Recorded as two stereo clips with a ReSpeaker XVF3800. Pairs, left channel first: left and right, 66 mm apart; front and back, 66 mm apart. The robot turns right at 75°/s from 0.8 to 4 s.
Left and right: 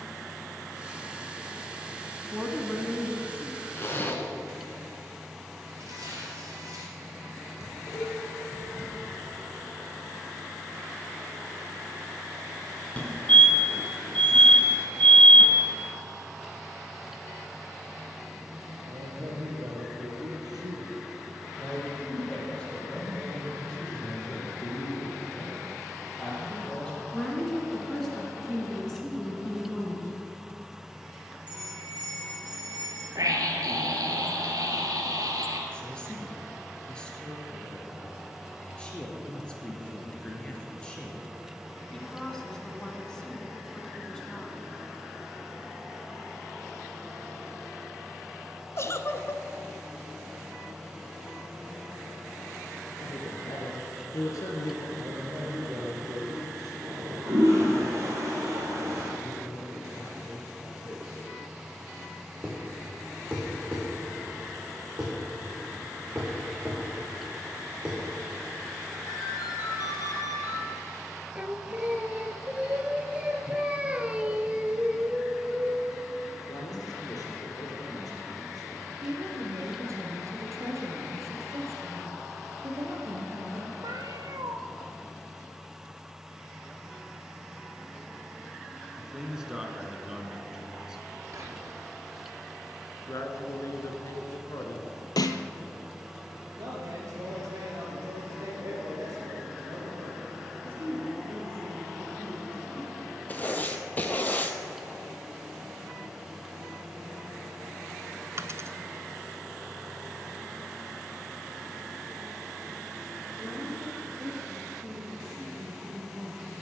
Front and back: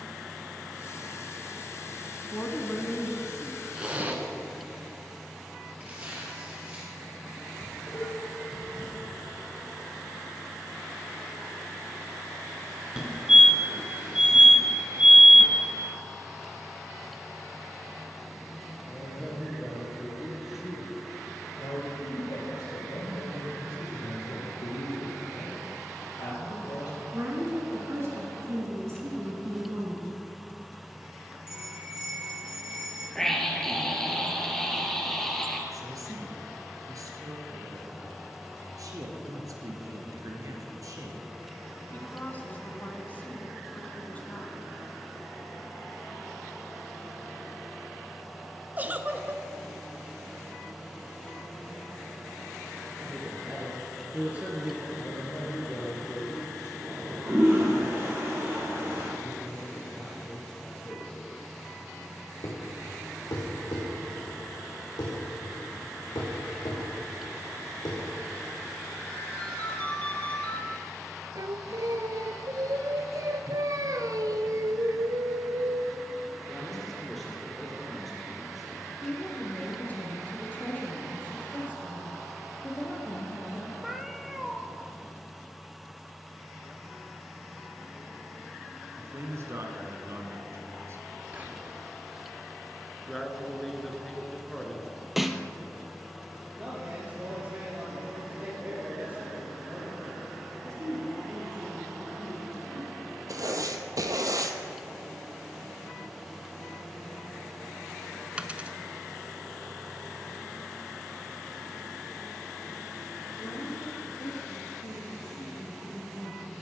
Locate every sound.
2.2 s a woman speaking: 25° right, 1.2 m; by 3.6 s 85° left, 1.2 m
3.8 s a zipper: 110° left, 1.6 m; by 4.2 s 130° left, 1.6 m
5.8 s tearing paper: 115° right, 3.5 m
7.6 s dishes clattering: 45° left, 4.5 m
13.0 s a fire alarm: 115° left, 2 m
18.9 s a man speaking: 95° right, 3.5 m
21.6 s a man speaking: 15° left, 5 m
27.1 s a woman speaking: 170° left, 2 m
31.5 s a bell: 100° right, 3.5 m
33.1 s a scream: 85° right, 2 m
35.7 s a woman speaking: 165° left, 2.5 m
41.9 s a woman speaking: 20° left, 1.7 m
48.8 s a giggle: 125° left, 0.7 m
53.0 s a man speaking: 115° left, 2 m
55.0 s a man speaking: 45° right, 3.5 m
56.8 s a toilet flushing: 125° right, 3 m
59.2 s a man speaking: 65° left, 4 m
62.4 s a thud: 15° right, 3.5 m
69.1 s a ringtone: 70° left, 1.6 m
71.3 s singing: 160° right, 0.7 m
76.5 s a man speaking: 90° left, 4 m
79.0 s a woman speaking: 65° right, 3 m
83.8 s a cat meowing: 90° right, 1.0 m
89.0 s a man speaking: 165° right, 1.8 m
91.3 s whispering: 120° right, 2.5 m
93.1 s a man speaking: 90° left, 1.6 m
95.2 s a snare drum: 95° left, 0.8 m
96.6 s a man speaking: 115° right, 4 m
100.6 s a woman speaking: 140° right, 4 m
103.3 s writing: 155° left, 0.9 m
108.4 s a dropped coin: 115° right, 0.7 m
113.3 s a woman speaking: 15° right, 6 m